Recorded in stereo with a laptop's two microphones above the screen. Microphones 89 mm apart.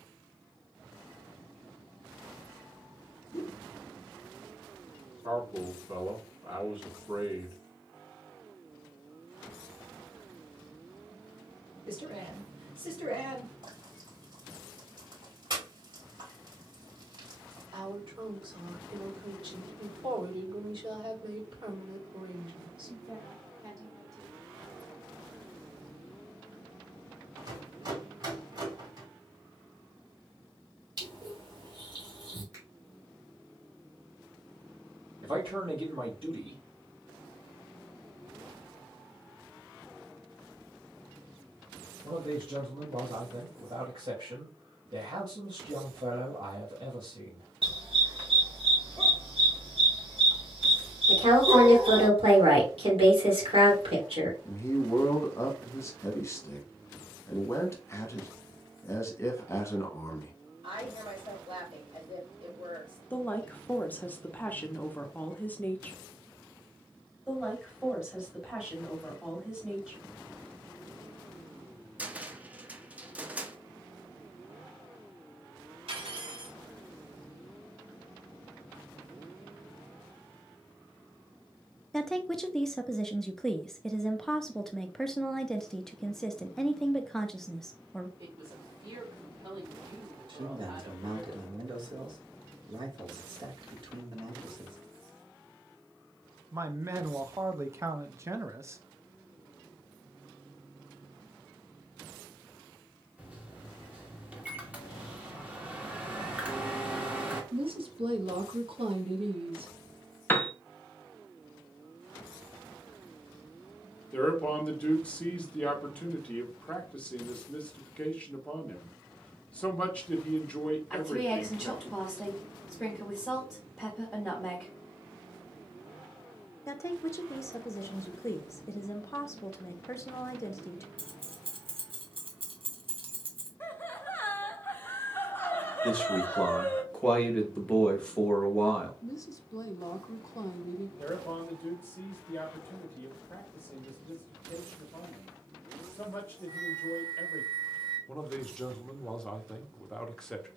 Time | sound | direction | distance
3.3 | a whoosh | 35° left (ahead or behind) | 0.6 m
5.2 | a man speaking | 70° right (ahead or behind) | 3 m
11.9 | a man speaking | 75° right (ahead or behind) | 2.5 m
13.6 | frying | 55° right (ahead or behind) | 3 m
17.7 | a woman speaking | 70° right (ahead or behind) | 3 m
22.9 | a woman speaking | 40° right (ahead or behind) | 1.6 m
27.4 | a rattle | 50° right (ahead or behind) | 3 m
31.0 | crushing | 55° right (ahead or behind) | 1.9 m
32.5 | a finger snap | 35° right (ahead or behind) | 1.1 m
35.2 | a man speaking | 75° right (ahead or behind) | 2.5 m
42.0 | a man speaking | 60° right (ahead or behind) | 1.8 m
47.6 | a dog barking | 80° right | 1.7 m
51.1 | a woman speaking | 80° right | 2.5 m
54.5 | a man speaking | 30° left (ahead or behind) | 0.9 m
60.6 | a woman speaking | 85° right | 3 m
63.1 | a woman speaking | 20° left (ahead or behind) | 0.6 m
67.3 | a woman speaking | 5° right (ahead or behind) | 1.5 m
72.0 | a cupboard door | 15° right (ahead or behind) | 0.6 m
75.9 | cutlery clinking | 85° right | 2 m
81.9 | a woman speaking | 5° left (ahead or behind) | 0.6 m
88.2 | a woman speaking | 65° right (ahead or behind) | 2.5 m
90.3 | a man speaking | 55° right (ahead or behind) | 1.3 m
96.5 | a man speaking | 30° right (ahead or behind) | 0.5 m
103.2 | a microwave | 15° right (ahead or behind) | 1.2 m
107.5 | a woman speaking | 75° right (ahead or behind) | 0.8 m
110.3 | a piano | 20° left (ahead or behind) | 0.6 m
114.1 | a man speaking | 15° left (ahead or behind) | 1.0 m
120.9 | a woman speaking | centre (ahead or behind) | 1.2 m
126.7 | a woman speaking | 30° left (ahead or behind) | 0.7 m
131.0 | keys jangling | 75° right (ahead or behind) | 0.8 m
133.6 | laughter | 25° left (ahead or behind) | 0.7 m
135.8 | a man speaking | 10° left (ahead or behind) | 0.9 m
139.0 | a woman speaking | 35° left (ahead or behind) | 0.5 m
141.0 | a man speaking | 25° left (ahead or behind) | 1.3 m
146.5 | a flute | 70° right (ahead or behind) | 2 m
148.1 | a man speaking | 5° left (ahead or behind) | 0.7 m